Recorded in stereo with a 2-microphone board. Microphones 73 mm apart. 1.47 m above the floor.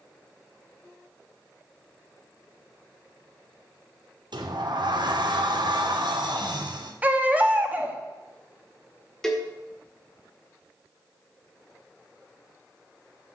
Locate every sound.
4.3 s a sliding door: 80° right, 1.0 m
7.0 s a baby crying: 20° right (ahead or behind), 0.9 m
9.2 s a cowbell: 5° left (ahead or behind), 1.0 m